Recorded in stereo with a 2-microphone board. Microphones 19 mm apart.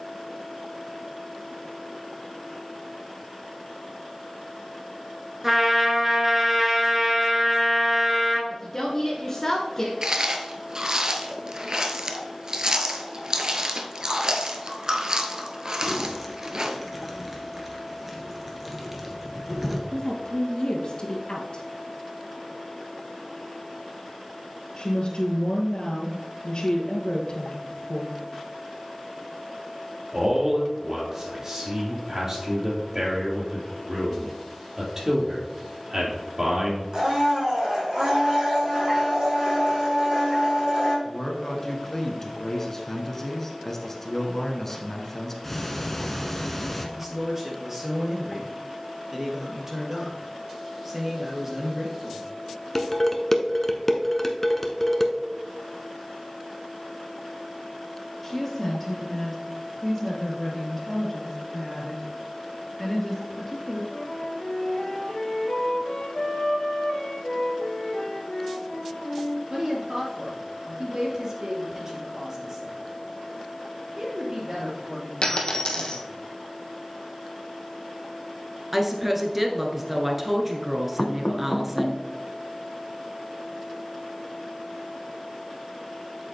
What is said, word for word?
If you don't need it yourself, get it. You have three years to be out. She must do more now than she had ever attempted before. All at once I see pass through the barrier within the room a tiller and fine. Work out you clean to Grace's fantasies as the steel bar in a cement fence. His lordship was so angry that he got me turned off, saying I was ungrateful. She is scientific, and please let her ready intelligence, I added. And in this particular what he had thought for, he waved his big pension clause and said, it would be better for working out. I suppose it did look as though I told you girls, said Mabel Allison.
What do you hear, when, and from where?
5.4 s a trumpet: 15° right (ahead or behind), 1.4 m
8.5 s a woman speaking: 20° left (ahead or behind), 1.4 m
10.0 s chewing: 45° right (ahead or behind), 1.1 m
15.8 s crumpling: 10° right (ahead or behind), 1.7 m
19.9 s a woman speaking: 55° left (ahead or behind), 2.5 m
24.8 s a woman speaking: 55° left (ahead or behind), 2.5 m
30.1 s a man speaking: 30° right (ahead or behind), 4 m
36.9 s a blender: 50° right (ahead or behind), 3.5 m
41.0 s a man speaking: 20° left (ahead or behind), 1.4 m
45.4 s ticking: 10° left (ahead or behind), 1.2 m
47.0 s a man speaking: 20° right (ahead or behind), 2.5 m
52.8 s dishes clattering: 15° left (ahead or behind), 0.9 m
58.2 s a woman speaking: 10° left (ahead or behind), 3 m
63.9 s a flute: 50° left (ahead or behind), 2 m
69.5 s a woman speaking: 35° right (ahead or behind), 3.5 m
75.2 s a dropped coin: 55° left (ahead or behind), 1.5 m
78.7 s a woman speaking: 10° right (ahead or behind), 1.4 m
81.0 s knocking: 25° left (ahead or behind), 0.9 m